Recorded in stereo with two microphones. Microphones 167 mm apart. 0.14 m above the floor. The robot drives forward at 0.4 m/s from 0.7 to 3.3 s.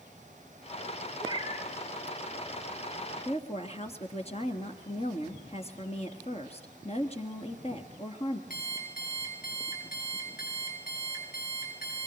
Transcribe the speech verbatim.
Therefore, a house with which I am not familiar has for me at first no general effect or harmony.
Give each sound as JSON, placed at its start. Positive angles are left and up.
{"t": 1.2, "sound": "a cat meowing", "side_deg": -25, "distance_m": 1.7}
{"t": 3.2, "sound": "a woman speaking", "side_deg": 35, "distance_m": 3.5}
{"t": 8.5, "sound": "an alarm clock", "side_deg": 55, "distance_m": 9.0}